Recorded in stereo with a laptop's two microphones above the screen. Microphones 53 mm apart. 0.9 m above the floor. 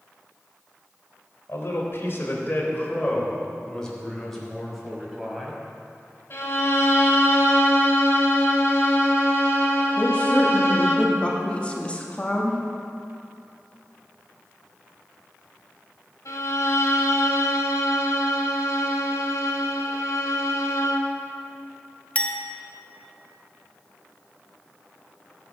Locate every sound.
1.5 s a man speaking: 55° left (ahead or behind), 3.5 m; by 5.6 s 5° right (ahead or behind), 5.5 m
6.3 s a violin: 50° left (ahead or behind), 2 m
10.0 s a woman speaking: 25° left (ahead or behind), 1.9 m
16.2 s a violin: 80° left, 1.4 m
22.1 s a clink: 25° left (ahead or behind), 0.8 m